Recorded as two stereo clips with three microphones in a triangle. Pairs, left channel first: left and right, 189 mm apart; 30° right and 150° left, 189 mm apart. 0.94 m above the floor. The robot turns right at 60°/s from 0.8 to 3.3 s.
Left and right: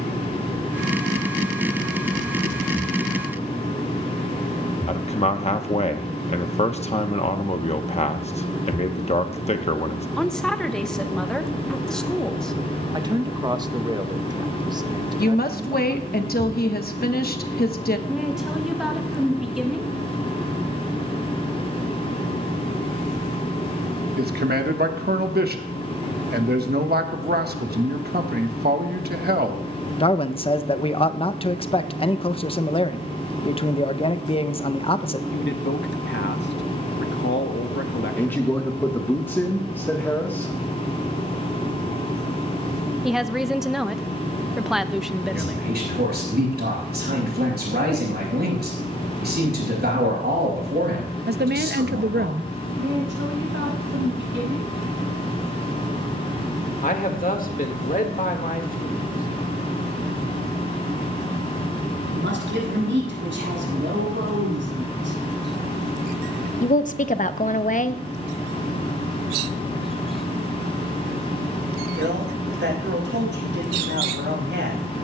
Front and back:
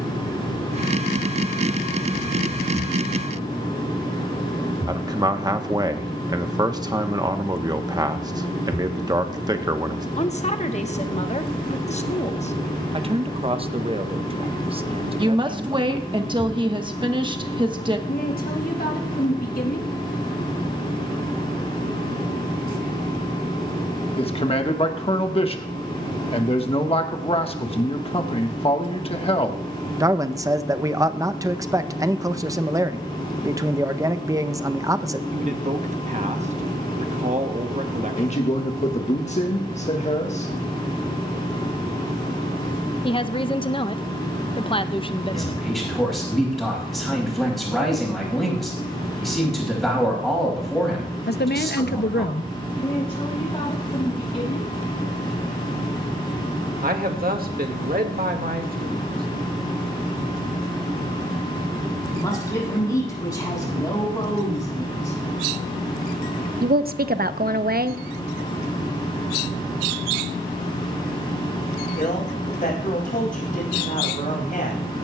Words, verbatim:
I'd come out halfway, and the first time an automobile passed, it made the dark thicker when it's... On Saturday, said Mother, at the schools. I turned across the railroad tracks. You must wait until he has finished his dip. May I tell you about it from the beginning? It's commanded by Colonel Bishop, and there's no lack of rascals in your company who follow you to hell. Darwin says that we ought not to expect any closer similarity between the organic beings on the opposite. You could evoke the past, recall old recollections. Ain't you going to put the boots in? Said Harris. He has reason to know it, replied Lucian bitterly. The patient horse leaped on, his hind flanks rising like wings. He seemed to devour all before him. As the man entered the room, may I tell you about it from the beginning? I have thus been led by my dreams. You must give her meat which has no bones in it. You won't speak about going away? Bill, that girl told you, didn't you, out of her own head?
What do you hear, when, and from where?
4.9 s a man speaking: 100° left, 0.8 m
10.2 s a woman speaking: 5° left, 1.0 m
12.9 s a man speaking: 155° right, 0.7 m
15.2 s a woman speaking: 90° left, 1.0 m
18.1 s a woman speaking: 5° right, 1.1 m
24.2 s a man speaking: 85° right, 1.2 m
30.0 s a man speaking: 100° left, 0.5 m
35.3 s a man speaking: 100° left, 0.8 m
38.2 s a man speaking: 10° left, 1.2 m
43.0 s a woman speaking: 5° right, 0.5 m
45.3 s a man speaking: 120° right, 6 m
51.3 s a woman speaking: 60° right, 0.6 m
52.8 s a woman speaking: 95° right, 7.5 m
56.8 s a man speaking: 125° left, 1.6 m
62.1 s a man speaking: 100° right, 7.5 m
66.6 s a woman speaking: 125° left, 0.5 m
72.0 s a man speaking: 75° right, 5.5 m